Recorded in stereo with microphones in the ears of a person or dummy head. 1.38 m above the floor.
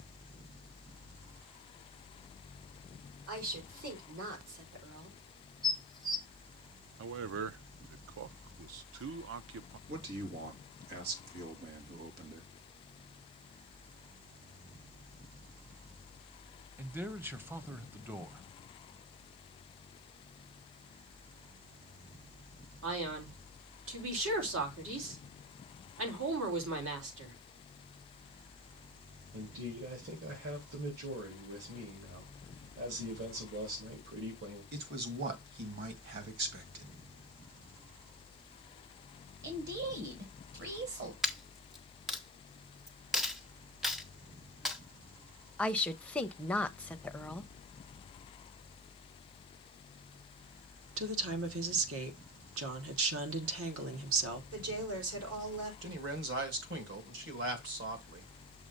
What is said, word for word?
I should think not, said the Earl. However, the cock was too occupied. What do you want? Asked the old man who opened it. And there is your father at the door. Ion. To be sure, Socrates. And Homer was my master. Indeed, I think I have the majority with me now, as the events of last night pretty plain. It was what he might have expected. Indeed. Reasel. I should think not, said the Earl. To the time of his escape, John had shunned entangling himself. The jailers had all left. Jenny Wren's eyes twinkled, and she laughed softly.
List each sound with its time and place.
3.3 s a woman speaking: 80° right, 3.5 m
5.6 s dishes clattering: 5° left (ahead or behind), 0.8 m
7.0 s a man speaking: 75° right (ahead or behind), 0.6 m
9.9 s a man speaking: 60° right (ahead or behind), 2.5 m
16.8 s a man speaking: 10° right (ahead or behind), 0.6 m
22.8 s a man speaking: 80° right, 3.5 m
29.3 s a man speaking: 70° right (ahead or behind), 3 m
34.7 s a man speaking: 55° right (ahead or behind), 1.8 m
39.4 s a woman speaking: 50° right (ahead or behind), 1.4 m
41.2 s a dropped coin: centre (ahead or behind), 0.7 m
45.6 s a woman speaking: 10° left (ahead or behind), 0.5 m
51.0 s a woman speaking: 80° right, 1.7 m
54.5 s a woman speaking: 80° right, 4 m
55.8 s a man speaking: 70° right (ahead or behind), 2.5 m